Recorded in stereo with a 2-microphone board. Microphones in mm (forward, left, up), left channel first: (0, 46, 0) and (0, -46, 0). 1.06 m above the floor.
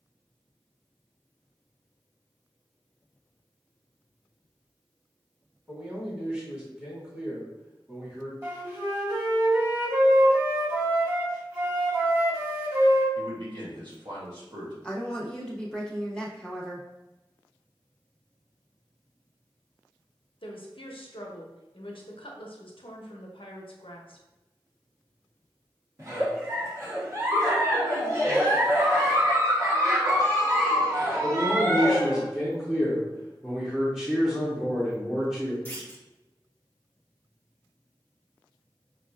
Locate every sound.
5.7 s a man speaking: 10° right (ahead or behind), 1.3 m
8.4 s a flute: 30° right (ahead or behind), 1.3 m
13.2 s a man speaking: 60° right (ahead or behind), 1.7 m
14.8 s a woman speaking: 10° left (ahead or behind), 0.9 m
20.4 s a woman speaking: 75° left (ahead or behind), 0.8 m
26.0 s a giggle: 35° right (ahead or behind), 0.9 m
31.2 s a man speaking: 5° right (ahead or behind), 1.0 m
35.6 s a clunk: 20° left (ahead or behind), 0.9 m